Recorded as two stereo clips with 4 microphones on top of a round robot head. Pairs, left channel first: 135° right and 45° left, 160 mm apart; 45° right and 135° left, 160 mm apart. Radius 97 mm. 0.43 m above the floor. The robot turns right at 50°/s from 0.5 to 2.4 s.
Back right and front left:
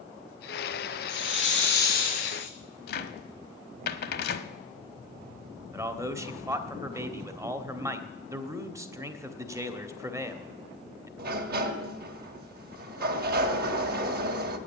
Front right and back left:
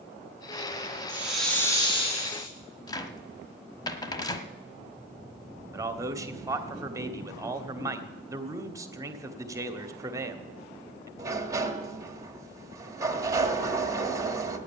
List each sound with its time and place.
1.1 s a hiss: 145° right, 3.5 m; by 2.5 s 80° right, 3.5 m
2.9 s a cupboard door: 110° right, 1.0 m
5.7 s a man speaking: 90° left, 1.4 m
11.2 s a sliding door: 65° left, 1.5 m